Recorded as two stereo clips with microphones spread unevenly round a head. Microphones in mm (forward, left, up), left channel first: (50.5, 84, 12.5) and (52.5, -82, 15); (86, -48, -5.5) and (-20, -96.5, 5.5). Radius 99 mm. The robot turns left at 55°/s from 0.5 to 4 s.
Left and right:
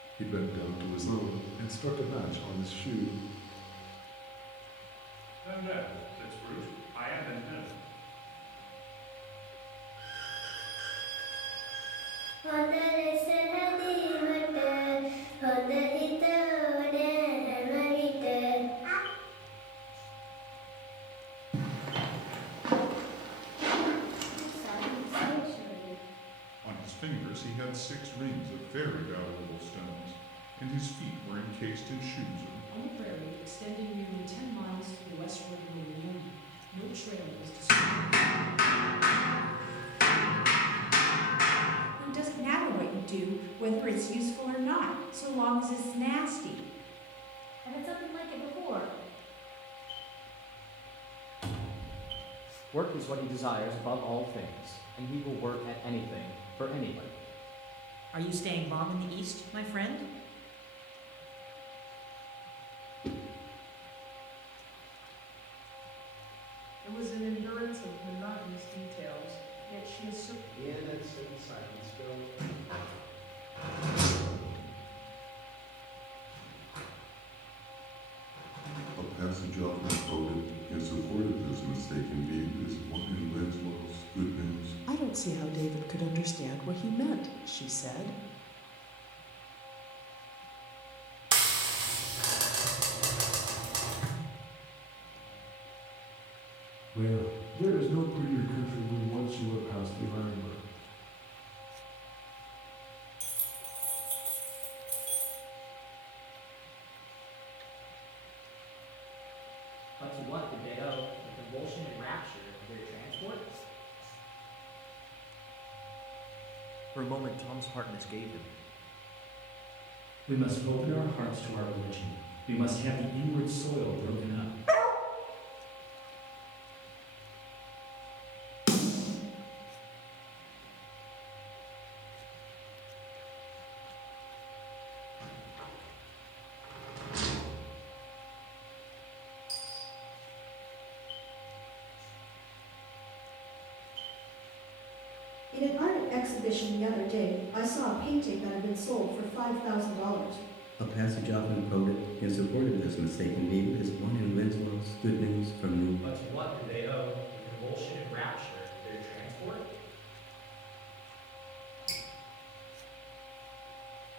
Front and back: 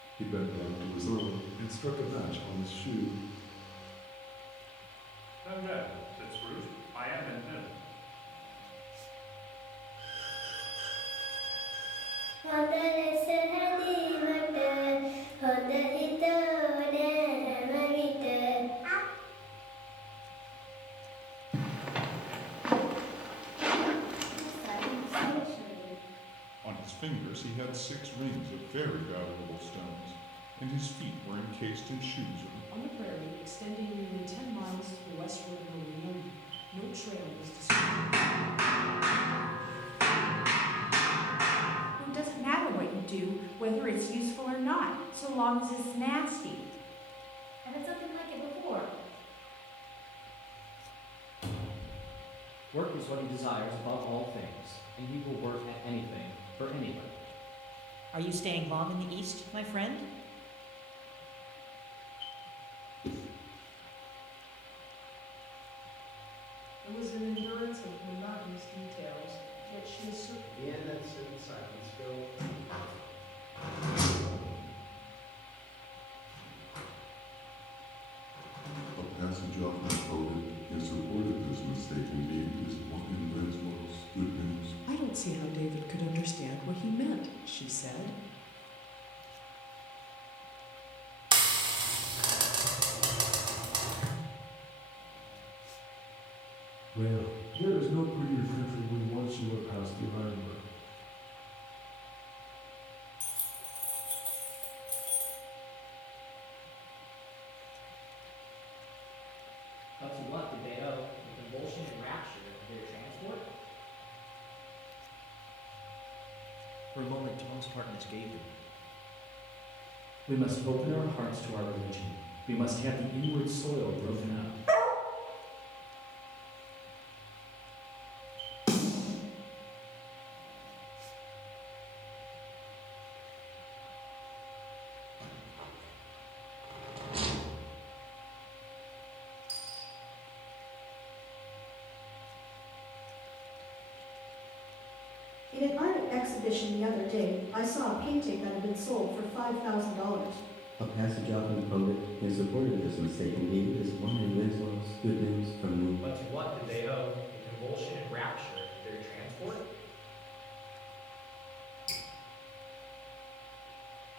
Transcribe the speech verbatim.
He bent down to his own and struck a match on his shoe. "I'm dead," said Scrooge. "I am in bed." On his fingers he had six rings of very valuable stones, and his feet were encased in shoes. On the prairie, extending nearly ten miles to the westward of London, no trail was discovered. It doesn't matter what you do, whether it's useful or not, so long as it's nasty. And it's something like it before. Work is what he desires above all things, and he will work at anything, for anybody. Are you staying long in the East, my friend? There was an endurance of monotonous details, yet she assumed the instant silence filled. A passage often quoted in support of this mistaken view is one in Renswell's Good News. "I don't see how David could understand what he meant," she said. Well, there is no prettier country when once you are past the Rhineland. But to what did they owe the convulsion and rapture of their transport? For a moment, Tom's heart misgave him. We must open our hearts to our religion. We must have the inward soil broken up. In an art exhibition the other day, I saw a painting that had been sold for five thousand dollars. A passage often quoted in support of this mistaken view is one in Renswell's Good News from New. But to what did they owe the convulsion and rapture of their transport?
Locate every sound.
0.2 s a man speaking: 120° left, 1.1 m; by 3.2 s 30° right, 1.1 m
5.4 s a man speaking: 85° right, 2.5 m
10.0 s a violin: 130° right, 0.7 m
12.4 s singing: 140° right, 1.7 m
18.8 s a child speaking: 75° right, 1.4 m
21.5 s a zipper: 100° right, 0.8 m
24.4 s a woman speaking: 140° right, 2 m
26.6 s a man speaking: 120° right, 0.8 m
32.7 s a woman speaking: 90° right, 2.0 m
37.7 s hammering: 135° left, 0.7 m
42.0 s a woman speaking: 50° right, 1.6 m
47.6 s a woman speaking: 165° right, 1.4 m
51.4 s a cupboard door: 5° left, 1.3 m
52.7 s a man speaking: 20° left, 0.7 m
58.1 s a man speaking: 125° right, 0.8 m
63.0 s a whoosh: 5° left, 0.7 m
66.8 s a woman speaking: 10° right, 1.9 m
70.4 s a man speaking: 50° right, 3 m
72.4 s a rattle: 30° right, 2.5 m
79.0 s a man speaking: 15° right, 1.9 m
84.9 s a woman speaking: 20° left, 0.9 m
91.3 s frying: 145° right, 1.1 m
96.9 s a man speaking: straight ahead, 3 m
103.2 s keys jangling: 25° right, 1.9 m
110.0 s a man speaking: 20° left, 1.8 m
117.0 s a man speaking: 15° left, 0.8 m
120.3 s a man speaking: 95° right, 2.5 m
124.7 s a dog barking: straight behind, 1.1 m
128.7 s a snare drum: 100° left, 1.0 m
135.2 s a rattle: 115° right, 0.9 m
139.5 s a dropped coin: 125° right, 2.5 m
145.5 s a woman speaking: 60° right, 3 m
150.8 s a man speaking: 135° left, 0.7 m
156.0 s a man speaking: 75° right, 3.5 m
161.9 s dripping: 25° right, 3.5 m